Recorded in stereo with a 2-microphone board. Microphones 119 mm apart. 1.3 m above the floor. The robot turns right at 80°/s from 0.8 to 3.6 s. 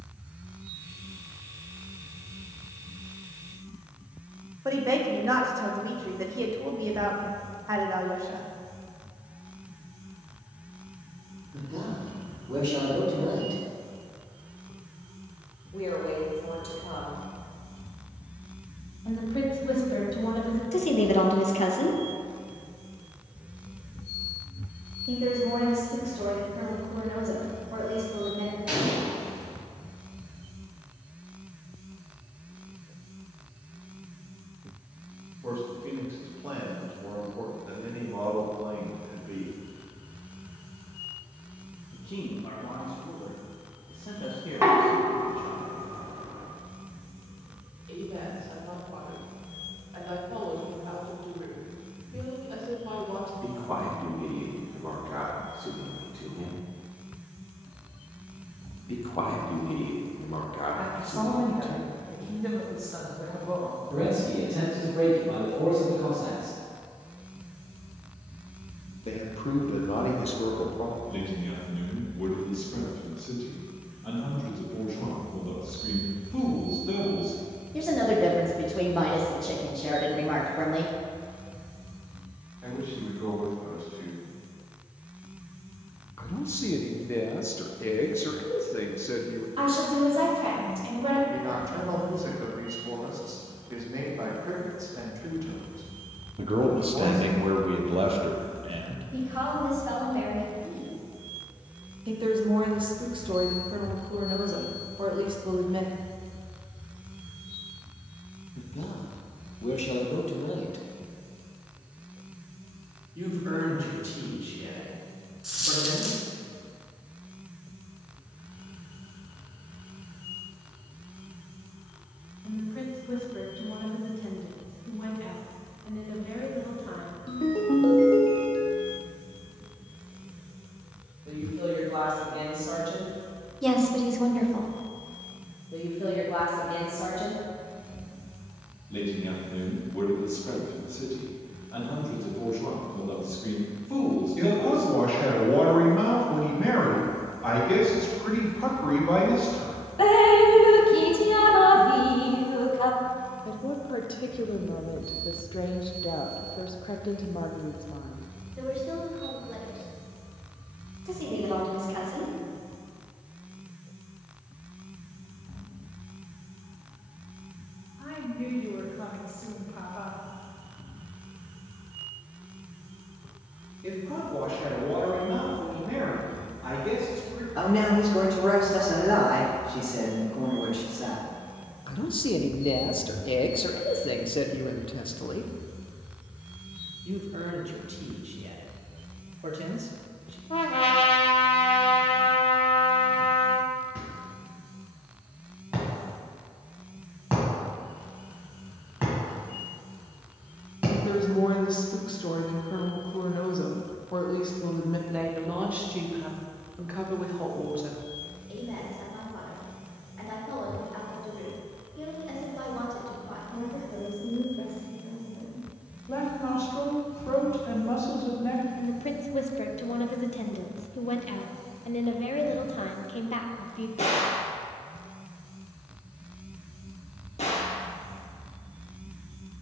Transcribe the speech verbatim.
But he begged me not to tell Dmitri that he had told me about, added Alyosha. Good God. Where shall I go tonight? We are waiting for it to come. And the prince whispered to one of his— Does he leave it all to his cousin? I think there's more to this spook story than Colonel McClure knows of, or at least will admit. Of course, the Phoenix's plan was more important than any model plane could be. The king, our honest ruler, has sent us here to see you, my child. Events have not bothered me, and I followed him out of the room, feeling as if I wanted— Be quiet, you idiot, remarked Otto soothingly to him. Be quiet, you idiot, remarked Otto After Solomon soothingly to died, him. The kingdom of his son Rehoboam— Kerensky attempted to break it by the force of the Cossacks. They have proved a knotty historical problem. Late in the afternoon, word had spread through the city, and hundreds of bourgeois called up to scream, "Fools! Devils!" Here's another difference between Midas and chicken, Sheridan remarked firmly. I wish you would go with us to... I don't see any nest or eggs or anything, said he. I shall do as I threatened and run... The nocturnal music of these forests is made by crickets and tree toads. The girl was standing where we had left her, and... We call this felon Mary P. I think there's more to this spook story than Colonel McClure knows of, or at least will admit. Good God, where shall I go tonight? You've earned your tea, Chiang. For him? And the prince whispered to one of his attendants, who went out, and in a very little time... Will you fill your glass again, Sergeant? Yes, but he's wonderful. Will you fill your glass again, Sergeant? Late in the afternoon, word had spread through the city, and hundreds of bourgeois called up to scream, "Fools! If Devils!" Hogwash had a watery mouth when he married, I guess it's pretty puckery by this time. At what particular moment did the strange doubt first crept into Marguerite's mind? There were still encoded letters. Does he leave it all to his cousin? I knew you were coming soon, Papa. If Hogwash had a watery mouth when he married, I guess it's pretty... Oh, now he's going to roast us alive, she said in the corner where she sat. I don't see any nest or eggs or anything, said he rather testily. You've earned your tea, Chiang. Hortense? There's more to this spook story than Colonel McClure knows of, or at least will admit. Lay the large stew pan and cover with hot water. Events have not bothered me, and I followed him out of the room, feeling as if I wanted to cry. One of the fellows moved restlessly around the room. Left nostril, throat, and muscles of neck. And the prince whispered to one of his attendants, who went out, and in a very little time came back with beautiful...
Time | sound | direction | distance
4.7 | a woman speaking | 25° right (ahead or behind) | 0.8 m
11.5 | a man speaking | 40° right (ahead or behind) | 2.5 m
15.7 | a woman speaking | 60° left (ahead or behind) | 1.6 m
19.1 | a woman speaking | 45° left (ahead or behind) | 1.6 m
20.7 | a woman speaking | 80° left | 0.7 m
25.1 | a woman speaking | 65° right (ahead or behind) | 1.4 m
28.7 | an explosion | 10° right (ahead or behind) | 2.5 m
35.4 | a man speaking | 20° right (ahead or behind) | 1.5 m
41.9 | a man speaking | 50° left (ahead or behind) | 1.0 m
44.5 | knocking | 25° right (ahead or behind) | 0.9 m
47.9 | a woman speaking | 55° right (ahead or behind) | 2 m
53.4 | a man speaking | 30° right (ahead or behind) | 1.5 m
58.9 | a man speaking | 55° left (ahead or behind) | 1.0 m
60.8 | a woman speaking | 5° left (ahead or behind) | 1.1 m
63.9 | a man speaking | 15° right (ahead or behind) | 2.5 m
69.0 | a man speaking | 65° left (ahead or behind) | 0.9 m
71.1 | a man speaking | 5° left (ahead or behind) | 1.8 m
77.7 | a woman speaking | 5° left (ahead or behind) | 0.8 m
82.6 | a man speaking | 15° right (ahead or behind) | 2 m
86.2 | a man speaking | 25° left (ahead or behind) | 0.5 m
89.6 | a woman speaking | 50° right (ahead or behind) | 1.9 m
91.3 | a man speaking | 30° right (ahead or behind) | 1.3 m
96.4 | a man speaking | 55° right (ahead or behind) | 0.8 m
99.1 | a woman speaking | 25° right (ahead or behind) | 1.2 m
102.1 | a woman speaking | 45° right (ahead or behind) | 0.8 m
108.5 | a man speaking | 70° left (ahead or behind) | 0.9 m
113.2 | a man speaking | 25° right (ahead or behind) | 2.5 m
115.4 | a dropped coin | 5° right (ahead or behind) | 1.4 m
122.4 | a woman speaking | 15° left (ahead or behind) | 1.6 m
127.3 | a ringtone | 45° left (ahead or behind) | 0.9 m
131.2 | a woman speaking | 40° right (ahead or behind) | 2 m
133.6 | a woman speaking | 5° left (ahead or behind) | 0.9 m
135.7 | a woman speaking | 20° left (ahead or behind) | 1.2 m
138.9 | a man speaking | 25° left (ahead or behind) | 2 m
144.4 | a man speaking | 10° left (ahead or behind) | 1.9 m
150.0 | dripping | 50° left (ahead or behind) | 0.6 m
153.4 | a woman speaking | 50° left (ahead or behind) | 0.6 m
158.6 | a woman speaking | 10° right (ahead or behind) | 1.2 m
161.1 | a woman speaking | 30° right (ahead or behind) | 2 m
168.0 | a woman speaking | 10° left (ahead or behind) | 1.8 m
173.8 | a man speaking | 20° right (ahead or behind) | 2 m
177.6 | a man speaking | 20° right (ahead or behind) | 2 m
181.9 | a man speaking | 50° left (ahead or behind) | 0.5 m
187.1 | a man speaking | 80° right | 0.8 m
190.5 | a trumpet | 55° left (ahead or behind) | 0.6 m
193.9 | a thud | 15° right (ahead or behind) | 2.5 m
200.9 | a woman speaking | 40° left (ahead or behind) | 0.8 m
205.1 | a woman speaking | 15° right (ahead or behind) | 1.0 m
208.5 | a woman speaking | 5° right (ahead or behind) | 2 m
213.5 | a woman speaking | 35° left (ahead or behind) | 2.5 m
216.1 | a woman speaking | 25° left (ahead or behind) | 0.9 m
218.8 | a woman speaking | 75° left (ahead or behind) | 0.6 m
224.0 | a gunshot | 75° left (ahead or behind) | 1.1 m